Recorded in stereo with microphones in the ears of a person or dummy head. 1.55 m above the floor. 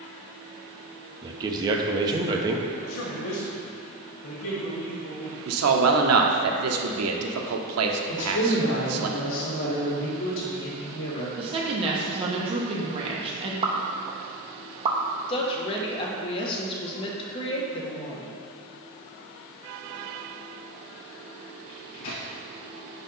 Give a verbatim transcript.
That gives the explanation, I think. You saw well enough that this would be a difficult place to pass with Slinky. The second nest is on a drooping branch, and such ready acquiescence was meant to create the qualm.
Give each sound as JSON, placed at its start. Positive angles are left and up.
{"t": 1.2, "sound": "a man speaking", "side_deg": -25, "distance_m": 0.7}
{"t": 2.8, "sound": "a man speaking", "side_deg": 65, "distance_m": 1.2}
{"t": 5.5, "sound": "a man speaking", "side_deg": -80, "distance_m": 0.8}
{"t": 8.1, "sound": "a woman speaking", "side_deg": 60, "distance_m": 1.4}
{"t": 11.4, "sound": "a woman speaking", "side_deg": -35, "distance_m": 1.0}
{"t": 13.6, "sound": "a pop", "side_deg": -35, "distance_m": 0.6}
{"t": 15.3, "sound": "a woman speaking", "side_deg": 25, "distance_m": 1.2}
{"t": 21.7, "sound": "a microwave", "side_deg": 45, "distance_m": 1.2}